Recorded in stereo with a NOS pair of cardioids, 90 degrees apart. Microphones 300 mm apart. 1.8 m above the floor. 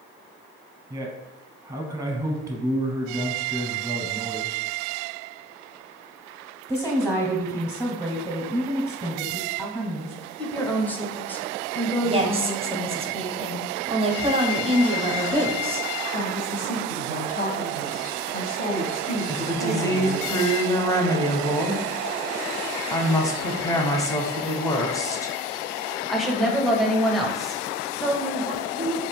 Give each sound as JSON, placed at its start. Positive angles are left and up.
{"t": 0.9, "sound": "a man speaking", "azimuth_deg": -10, "distance_m": 0.7}
{"t": 6.7, "sound": "a woman speaking", "azimuth_deg": -5, "distance_m": 0.6}
{"t": 10.4, "sound": "a woman speaking", "azimuth_deg": 5, "distance_m": 0.6}
{"t": 12.0, "sound": "a woman speaking", "azimuth_deg": -20, "distance_m": 0.6}
{"t": 16.1, "sound": "a woman speaking", "azimuth_deg": 25, "distance_m": 0.5}
{"t": 19.3, "sound": "a woman speaking", "azimuth_deg": 10, "distance_m": 0.6}
{"t": 26.1, "sound": "a woman speaking", "azimuth_deg": 0, "distance_m": 0.6}
{"t": 28.0, "sound": "a woman speaking", "azimuth_deg": 0, "distance_m": 0.5}